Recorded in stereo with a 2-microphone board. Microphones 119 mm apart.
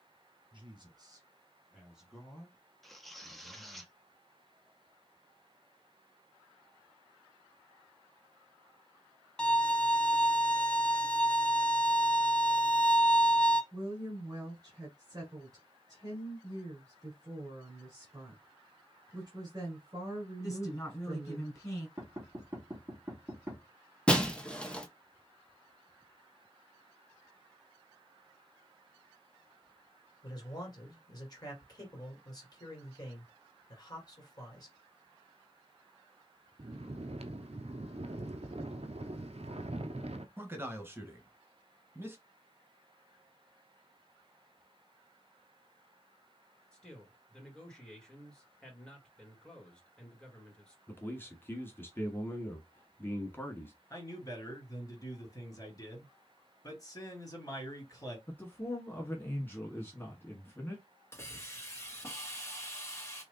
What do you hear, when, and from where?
0.5 s a man speaking: 45° right (ahead or behind), 1.6 m; by 3.8 s 35° left (ahead or behind), 2 m
2.8 s tearing paper: centre (ahead or behind), 0.8 m
9.4 s a violin: 5° left (ahead or behind), 0.9 m
13.7 s a woman speaking: 30° right (ahead or behind), 1.8 m
20.4 s a woman speaking: 25° left (ahead or behind), 1.8 m
22.0 s knocking: 20° right (ahead or behind), 3 m
24.1 s breaking glass: 10° left (ahead or behind), 0.8 m
30.2 s a man speaking: 35° left (ahead or behind), 2 m
36.6 s snoring: 60° right (ahead or behind), 0.6 m
40.4 s a man speaking: 20° right (ahead or behind), 1.2 m
46.7 s a man speaking: 5° left (ahead or behind), 2.0 m
50.9 s a man speaking: 20° left (ahead or behind), 1.0 m
53.9 s a man speaking: 30° left (ahead or behind), 2 m
58.3 s a man speaking: 20° left (ahead or behind), 1.2 m
61.1 s a hiss: 20° left (ahead or behind), 1.8 m